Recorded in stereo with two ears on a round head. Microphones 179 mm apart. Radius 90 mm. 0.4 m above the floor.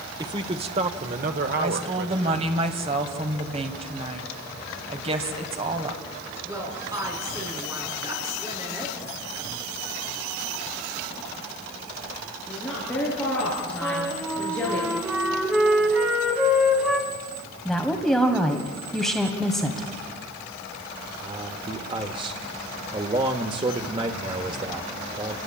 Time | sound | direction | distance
0.2 | a man speaking | 20° right (ahead or behind) | 1.3 m
1.6 | a woman speaking | 30° right (ahead or behind) | 2.5 m
6.5 | a woman speaking | 20° right (ahead or behind) | 6 m
12.5 | a woman speaking | 5° left (ahead or behind) | 6 m
13.8 | a flute | 5° right (ahead or behind) | 3.5 m
17.6 | a woman speaking | centre (ahead or behind) | 2 m
21.2 | a man speaking | 25° right (ahead or behind) | 1.3 m